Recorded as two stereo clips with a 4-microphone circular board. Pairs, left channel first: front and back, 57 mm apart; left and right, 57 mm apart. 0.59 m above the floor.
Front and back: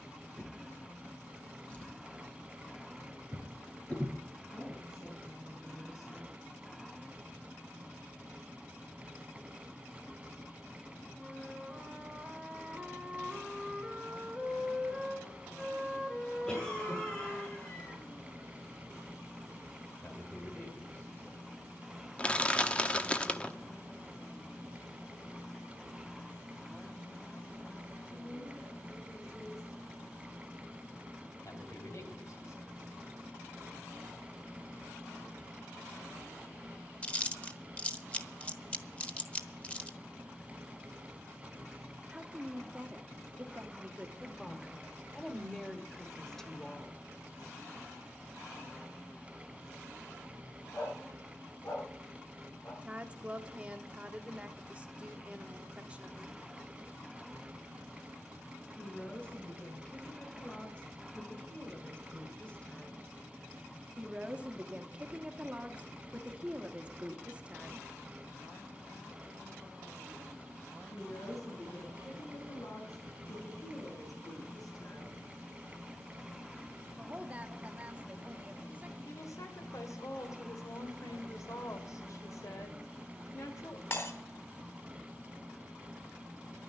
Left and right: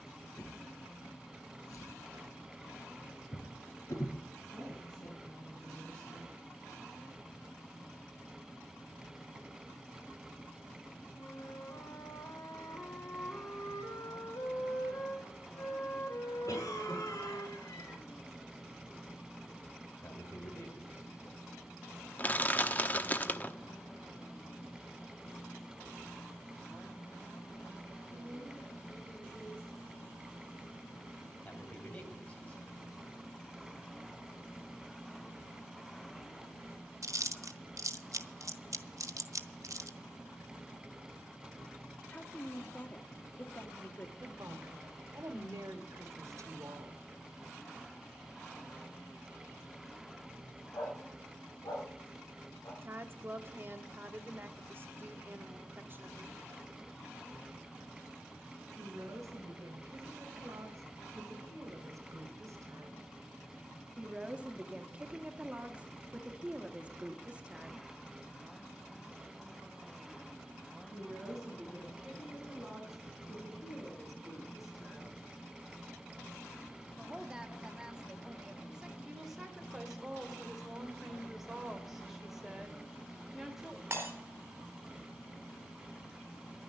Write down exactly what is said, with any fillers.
It's actually good football. And a Merry Christmas to you all. Tad's gloved hand patted the neck of the stewed animal affectionately. He rose and began kicking at the logs with the heel of his boot this time. He rose and began kicking at the logs with the heel of his boot this time. He rose and began kicking at the logs with the heel of his boot this time. Behold that with a master, only a few seconds. We will sacrifice all to his long-time resolve, he said. Now,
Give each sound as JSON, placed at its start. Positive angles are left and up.
{"t": 0.4, "sound": "a drawer", "azimuth_deg": 65, "distance_m": 3.5}
{"t": 4.5, "sound": "a woman speaking", "azimuth_deg": 15, "distance_m": 5.5}
{"t": 11.2, "sound": "a flute", "azimuth_deg": 90, "distance_m": 2.5}
{"t": 16.5, "sound": "a cough", "azimuth_deg": 70, "distance_m": 8.0}
{"t": 20.0, "sound": "a man speaking", "azimuth_deg": 60, "distance_m": 2.5}
{"t": 22.2, "sound": "crushing", "azimuth_deg": 55, "distance_m": 1.0}
{"t": 28.1, "sound": "a woman speaking", "azimuth_deg": 25, "distance_m": 6.0}
{"t": 31.4, "sound": "a man speaking", "azimuth_deg": 25, "distance_m": 3.5}
{"t": 37.0, "sound": "chewing", "azimuth_deg": -70, "distance_m": 1.0}
{"t": 42.1, "sound": "a woman speaking", "azimuth_deg": 130, "distance_m": 1.3}
{"t": 44.2, "sound": "a woman speaking", "azimuth_deg": -85, "distance_m": 1.6}
{"t": 50.7, "sound": "a dog barking", "azimuth_deg": 45, "distance_m": 7.0}
{"t": 52.8, "sound": "a woman speaking", "azimuth_deg": -120, "distance_m": 1.2}
{"t": 58.8, "sound": "a woman speaking", "azimuth_deg": -70, "distance_m": 2.0}
{"t": 64.0, "sound": "a woman speaking", "azimuth_deg": -135, "distance_m": 1.3}
{"t": 70.9, "sound": "a woman speaking", "azimuth_deg": -5, "distance_m": 7.0}
{"t": 77.0, "sound": "a woman speaking", "azimuth_deg": -150, "distance_m": 1.3}
{"t": 79.0, "sound": "a woman speaking", "azimuth_deg": -5, "distance_m": 2.0}
{"t": 83.9, "sound": "breaking glass", "azimuth_deg": -45, "distance_m": 3.5}